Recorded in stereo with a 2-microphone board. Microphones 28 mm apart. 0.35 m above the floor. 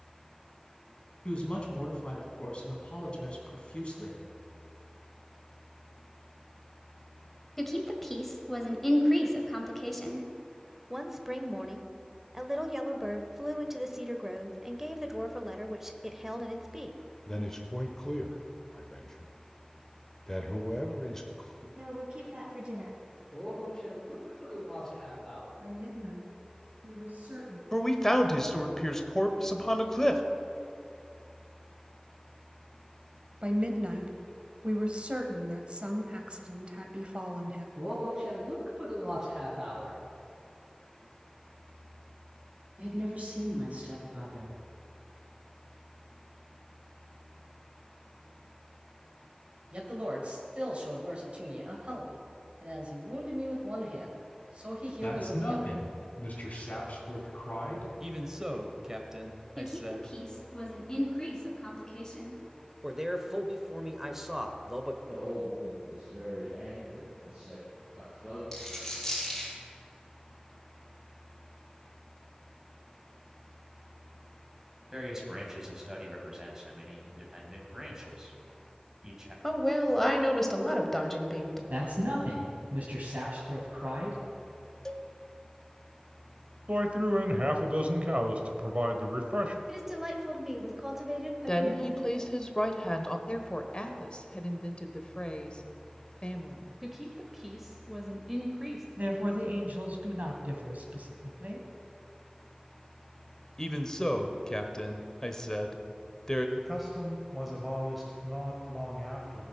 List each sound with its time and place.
1.2 s a woman speaking: 40° left (ahead or behind), 3 m
7.6 s a woman speaking: 5° left (ahead or behind), 1.8 m
10.9 s a woman speaking: 10° right (ahead or behind), 1.0 m
17.3 s a man speaking: 15° left (ahead or behind), 0.9 m
21.8 s a woman speaking: 45° right (ahead or behind), 3 m
23.3 s a man speaking: 15° left (ahead or behind), 5.5 m
25.6 s a woman speaking: 75° right (ahead or behind), 4 m
27.7 s a man speaking: 15° left (ahead or behind), 1.1 m
33.4 s a woman speaking: 40° right (ahead or behind), 1.4 m
37.8 s a man speaking: 20° right (ahead or behind), 2.5 m
42.8 s a woman speaking: 50° right (ahead or behind), 5 m
49.7 s a man speaking: 45° right (ahead or behind), 2 m
55.0 s a man speaking: 60° left (ahead or behind), 2.5 m
58.0 s a man speaking: 20° right (ahead or behind), 1.4 m
59.6 s a woman speaking: 20° left (ahead or behind), 4.5 m
62.8 s a man speaking: 10° right (ahead or behind), 1.1 m
65.1 s a man speaking: 20° right (ahead or behind), 5.5 m
68.5 s a dropped coin: 15° left (ahead or behind), 4.5 m
74.9 s a man speaking: 20° right (ahead or behind), 2.5 m
79.4 s a woman speaking: 10° left (ahead or behind), 1.6 m
81.7 s a man speaking: 65° right (ahead or behind), 2 m
84.8 s a cowbell: 20° left (ahead or behind), 0.7 m
86.7 s a man speaking: 45° right (ahead or behind), 1.2 m
89.7 s a woman speaking: 15° right (ahead or behind), 1.7 m
91.5 s a woman speaking: 25° left (ahead or behind), 1.0 m
93.3 s a woman speaking: 35° left (ahead or behind), 1.1 m
96.8 s a woman speaking: 5° right (ahead or behind), 1.0 m
99.0 s a man speaking: 60° right (ahead or behind), 2 m
103.6 s a man speaking: 20° left (ahead or behind), 1.1 m
106.6 s a man speaking: centre (ahead or behind), 1.2 m